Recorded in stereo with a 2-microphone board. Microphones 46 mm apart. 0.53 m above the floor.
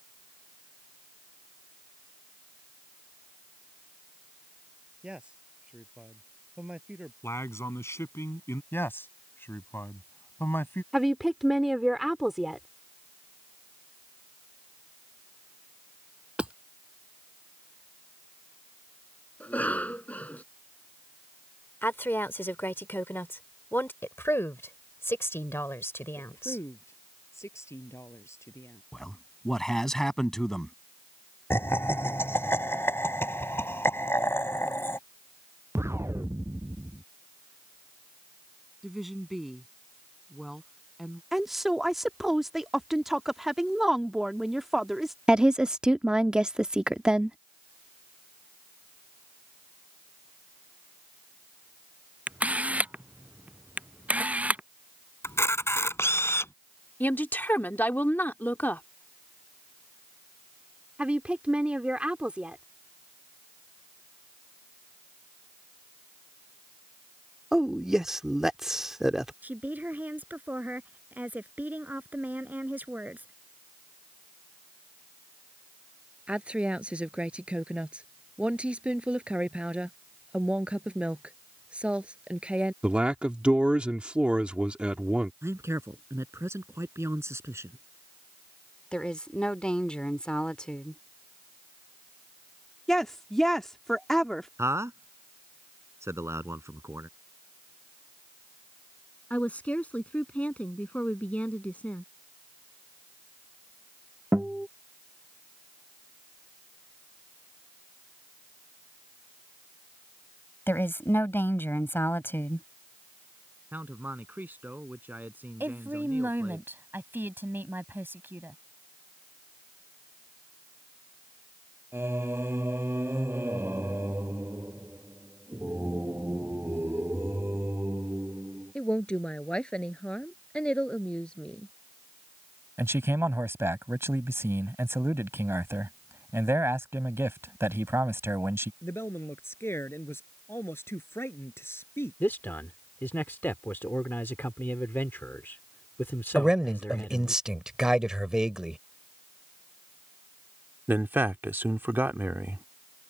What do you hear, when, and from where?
5.0 s a man speaking: 20° right (ahead or behind)
7.2 s a man speaking: 75° left (ahead or behind)
8.7 s a man speaking: 50° left (ahead or behind)
10.9 s a woman speaking: 5° right (ahead or behind)
16.4 s hammering: 25° right (ahead or behind)
19.4 s a cough: 35° left (ahead or behind)
21.8 s a woman speaking: 55° left (ahead or behind)
24.0 s a woman speaking: 60° left (ahead or behind)
26.2 s a woman speaking: 80° left
28.9 s a man speaking: 10° left (ahead or behind)
31.5 s laughter: 55° left (ahead or behind)
35.8 s an explosion: 70° right (ahead or behind)
38.8 s a woman speaking: 5° right (ahead or behind)
41.3 s a woman speaking: 5° right (ahead or behind)
45.3 s a woman speaking: 20° right (ahead or behind)
52.3 s a camera shutter: 30° right (ahead or behind)
55.2 s a camera shutter: 70° left (ahead or behind)
57.0 s a woman speaking: 45° left (ahead or behind)
61.0 s a woman speaking: 25° right (ahead or behind)
67.5 s a man speaking: 10° right (ahead or behind)
69.4 s a woman speaking: 35° right (ahead or behind)
76.3 s a woman speaking: 25° right (ahead or behind)
82.8 s a man speaking: 25° right (ahead or behind)
85.4 s a woman speaking: 75° right (ahead or behind)
88.9 s a woman speaking: 20° left (ahead or behind)
92.9 s a woman speaking: 10° left (ahead or behind)
94.6 s a man speaking: 80° right
99.3 s a woman speaking: 30° left (ahead or behind)
104.3 s a guitar: 25° right (ahead or behind)
110.7 s a woman speaking: 55° left (ahead or behind)
113.7 s a man speaking: 45° right (ahead or behind)
115.6 s a woman speaking: 50° right (ahead or behind)
121.9 s singing: 55° right (ahead or behind)
128.8 s a woman speaking: 20° left (ahead or behind)
132.8 s a man speaking: 65° right (ahead or behind)
138.8 s a man speaking: 60° left (ahead or behind)
142.2 s a man speaking: 50° left (ahead or behind)
146.3 s a man speaking: 15° right (ahead or behind)
150.9 s a man speaking: 50° right (ahead or behind)